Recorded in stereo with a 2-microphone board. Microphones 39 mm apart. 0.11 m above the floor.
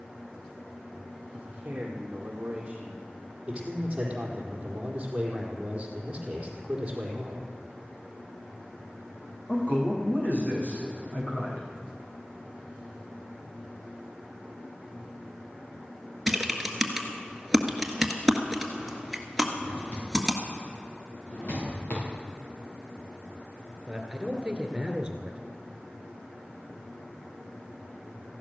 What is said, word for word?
and deliberation. Experience had taught them that the longest way round was, in this case, the quickest way home. "Uncle, what wood is this?" I cried. But I don't think it matters what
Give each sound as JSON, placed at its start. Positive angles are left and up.
{"t": 1.3, "sound": "a man speaking", "side_deg": -35, "distance_m": 3.5}
{"t": 3.5, "sound": "a man speaking", "side_deg": -25, "distance_m": 4.0}
{"t": 9.5, "sound": "a man speaking", "side_deg": 40, "distance_m": 5.5}
{"t": 16.3, "sound": "typing on a keyboard", "side_deg": -5, "distance_m": 1.4}
{"t": 19.5, "sound": "a drawer", "side_deg": 45, "distance_m": 6.0}
{"t": 23.9, "sound": "a man speaking", "side_deg": -25, "distance_m": 1.8}